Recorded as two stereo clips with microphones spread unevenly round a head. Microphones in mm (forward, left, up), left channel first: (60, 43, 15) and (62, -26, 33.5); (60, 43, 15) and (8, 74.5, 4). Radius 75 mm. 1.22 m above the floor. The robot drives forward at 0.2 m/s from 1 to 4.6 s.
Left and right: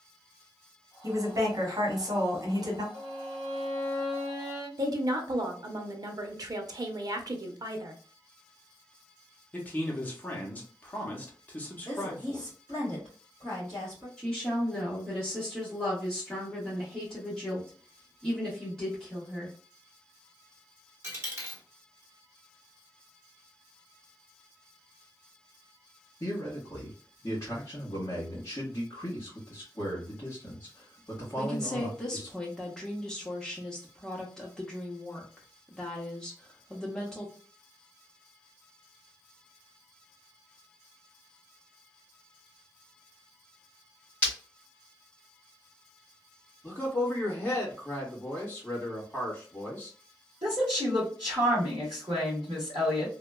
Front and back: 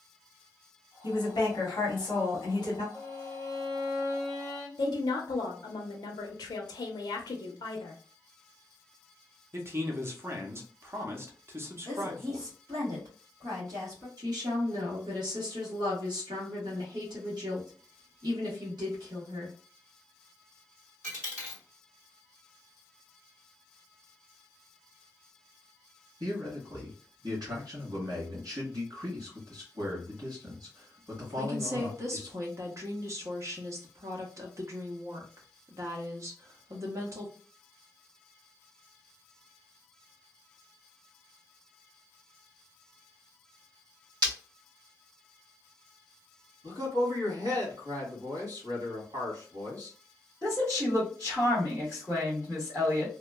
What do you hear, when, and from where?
1.0 s a woman speaking: 45° right, 1.3 m; by 2.8 s 60° right, 1.1 m
2.9 s a violin: 135° right, 1.6 m; by 4.7 s 145° right, 1.8 m
4.8 s a woman speaking: 55° right, 0.7 m
9.5 s a man speaking: 135° left, 0.7 m
11.8 s a woman speaking: 160° right, 1.4 m
14.2 s a woman speaking: straight behind, 1.1 m
21.0 s a dropped coin: 90° right, 0.9 m
26.2 s a man speaking: 160° left, 1.4 m
31.4 s a woman speaking: 165° left, 0.7 m
44.2 s breaking glass: 170° left, 1.8 m
46.6 s a man speaking: 165° left, 1.7 m
50.4 s a woman speaking: 140° right, 1.2 m